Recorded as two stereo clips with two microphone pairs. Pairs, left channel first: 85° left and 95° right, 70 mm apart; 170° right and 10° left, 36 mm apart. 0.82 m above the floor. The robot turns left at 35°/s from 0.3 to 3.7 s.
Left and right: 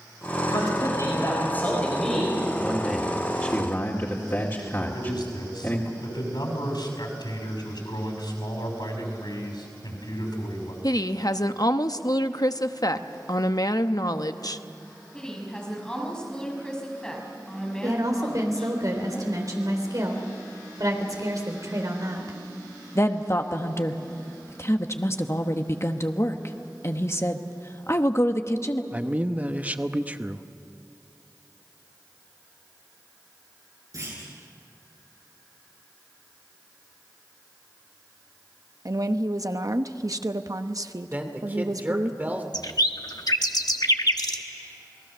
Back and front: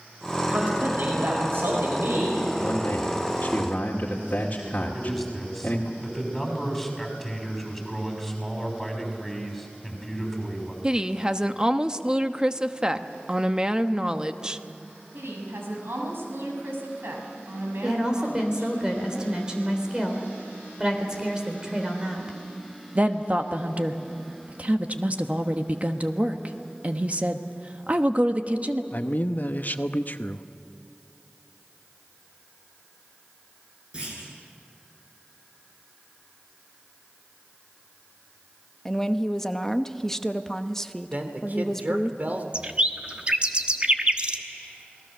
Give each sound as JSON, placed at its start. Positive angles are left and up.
{"t": 0.5, "sound": "a man speaking", "azimuth_deg": 55, "distance_m": 5.0}
{"t": 2.6, "sound": "a man speaking", "azimuth_deg": 180, "distance_m": 2.0}
{"t": 4.9, "sound": "a man speaking", "azimuth_deg": 100, "distance_m": 6.0}
{"t": 10.8, "sound": "a woman speaking", "azimuth_deg": 75, "distance_m": 0.9}
{"t": 15.1, "sound": "a woman speaking", "azimuth_deg": 5, "distance_m": 5.5}
{"t": 17.8, "sound": "a woman speaking", "azimuth_deg": -60, "distance_m": 3.5}
{"t": 22.9, "sound": "a woman speaking", "azimuth_deg": 45, "distance_m": 1.2}
{"t": 28.9, "sound": "a man speaking", "azimuth_deg": -160, "distance_m": 1.0}
{"t": 33.9, "sound": "a clunk", "azimuth_deg": -55, "distance_m": 9.5}
{"t": 38.9, "sound": "a woman speaking", "azimuth_deg": -95, "distance_m": 1.0}
{"t": 41.1, "sound": "a man speaking", "azimuth_deg": -35, "distance_m": 2.5}
{"t": 42.5, "sound": "a bird", "azimuth_deg": 65, "distance_m": 1.2}